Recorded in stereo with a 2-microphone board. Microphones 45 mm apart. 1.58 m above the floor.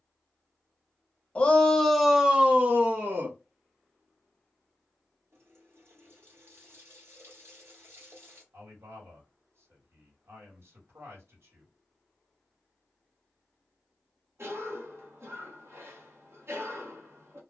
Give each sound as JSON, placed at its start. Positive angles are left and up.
{"t": 1.4, "sound": "a shout", "side_deg": 25, "distance_m": 0.8}
{"t": 5.3, "sound": "a running tap", "side_deg": -65, "distance_m": 1.3}
{"t": 8.5, "sound": "a man speaking", "side_deg": -70, "distance_m": 1.3}
{"t": 14.4, "sound": "a cough", "side_deg": -70, "distance_m": 1.0}